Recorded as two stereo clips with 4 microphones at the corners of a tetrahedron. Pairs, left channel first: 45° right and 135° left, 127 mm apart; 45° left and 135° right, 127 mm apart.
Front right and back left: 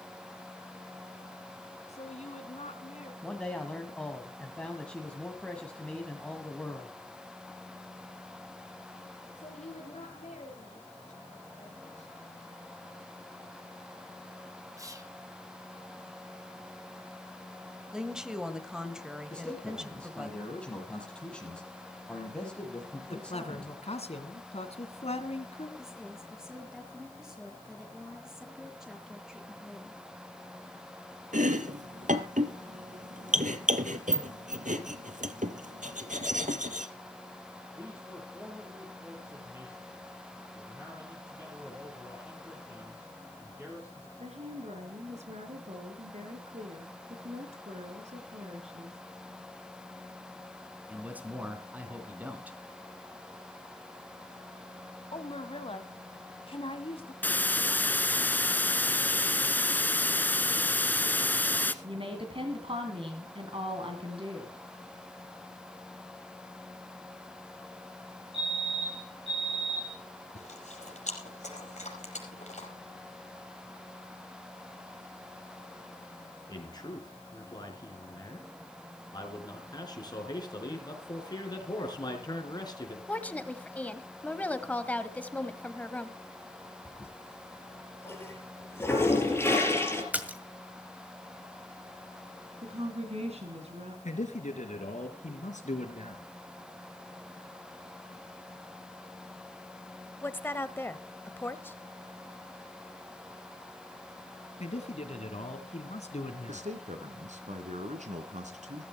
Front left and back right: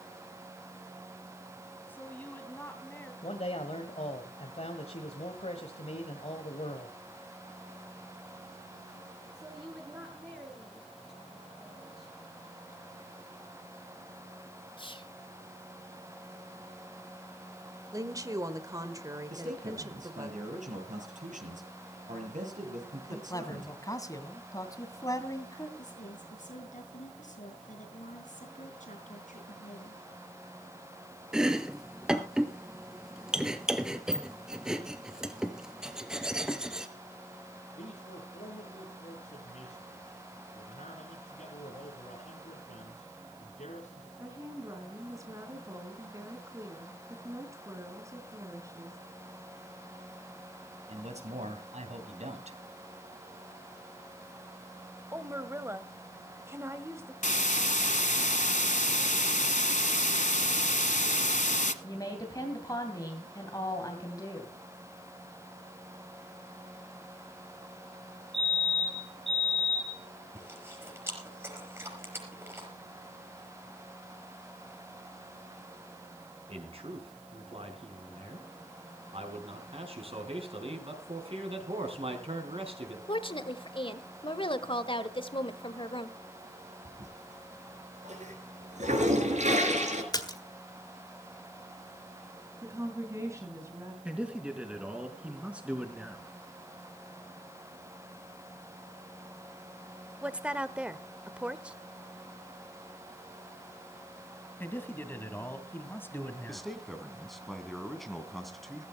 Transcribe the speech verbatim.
So you would not marry? One day I learned all and found that she was more precious to me than all the world. So you would not marry me? Ling Chu, on the contrary, had a penchant for by their original constitutions are invested with complete. The clever Boccaccio talks with flattering purpose is of so definite a sort that it warrants separate chapter treatment later. These were formidable forts of nature, with an army together of over a hundred men, and garrisons. The handwriting was rather bold and very clear, with no twirls or flourishes. And what's more, I hope you don't. Oh, Marilla, can I use the... You may depend upon me in all I can do. In truth, replied he in the man, I would not pass you so hastily, but for fear that horse might turn restive. Fortunately for Anne, Marilla called out at this moment from her room. The congregation is wrapped. And if he did it at all, he must do it now. What's that out there? A porch? And if he did it at all, he must do it now. The state governments, by their original constitution,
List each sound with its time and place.
1.9 s a woman speaking: 30° right, 2.5 m
3.2 s a man speaking: 35° left, 1.6 m
9.3 s a woman speaking: 75° right, 4.5 m
14.8 s whispering: 80° left, 2 m
17.9 s a woman speaking: 145° right, 1.5 m
19.3 s a man speaking: 125° right, 6.5 m
23.1 s a man speaking: 15° right, 2.5 m
25.8 s a woman speaking: 50° left, 5.5 m
31.3 s chopping: 140° left, 1.2 m
37.8 s a man speaking: 60° left, 4.5 m
44.2 s a woman speaking: 160° left, 3 m
50.9 s a man speaking: 150° right, 3 m
55.1 s a woman speaking: 70° right, 1.5 m
57.2 s a hiss: 30° left, 1.1 m
61.8 s a woman speaking: 105° left, 2.5 m
68.3 s a fire alarm: straight behind, 9.5 m
70.3 s chewing: 65° right, 5.5 m
76.5 s a man speaking: 100° right, 4.5 m
83.1 s a woman speaking: 30° left, 1.2 m
86.8 s a toilet flushing: 115° right, 4 m
90.1 s a splash: 70° left, 1.7 m
92.6 s a woman speaking: 160° left, 3 m
94.0 s a man speaking: 55° right, 3.5 m
100.2 s a woman speaking: 70° right, 1.0 m
104.6 s a man speaking: 25° right, 2.5 m
106.5 s a man speaking: 135° left, 2.5 m